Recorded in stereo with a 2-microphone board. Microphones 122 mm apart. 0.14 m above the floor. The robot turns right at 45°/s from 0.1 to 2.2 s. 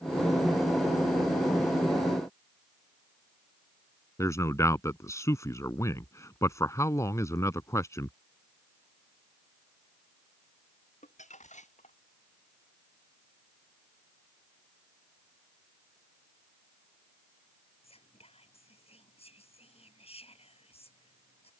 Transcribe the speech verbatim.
There's no doubt that the Sufis are winning, but for how long is another question. Sometimes the things you see in the shadows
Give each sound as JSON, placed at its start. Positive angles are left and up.
{"t": 4.2, "sound": "a man speaking", "side_deg": 25}
{"t": 11.0, "sound": "crumpling", "side_deg": 80}
{"t": 17.8, "sound": "whispering", "side_deg": 55}